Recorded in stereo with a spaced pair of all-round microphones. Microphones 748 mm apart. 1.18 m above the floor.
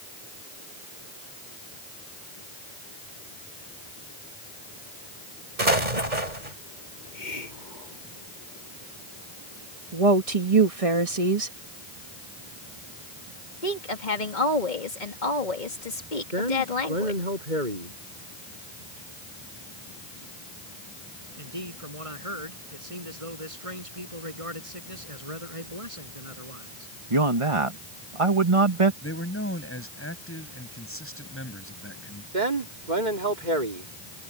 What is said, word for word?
Woe to you, Pharisees! Think of having always and always to speak then, a dead language. Glenn, help Harry. Indeed, from what I heard, it seemed as though this strange people regarded sickness as rather a blessing than otherwise. Beyond that, I would not bet. They were known as active and consistent members of that community. Then, run and help Harry.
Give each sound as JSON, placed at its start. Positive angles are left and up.
{"t": 5.6, "sound": "an explosion", "side_deg": -75}
{"t": 6.9, "sound": "a hiss", "side_deg": 85}
{"t": 9.9, "sound": "a woman speaking", "side_deg": -50}
{"t": 13.6, "sound": "a woman speaking", "side_deg": 80}
{"t": 16.3, "sound": "a man speaking", "side_deg": -85}
{"t": 21.4, "sound": "a man speaking", "side_deg": -45}
{"t": 27.1, "sound": "a man speaking", "side_deg": -45}
{"t": 29.0, "sound": "a man speaking", "side_deg": 15}
{"t": 32.3, "sound": "a man speaking", "side_deg": -75}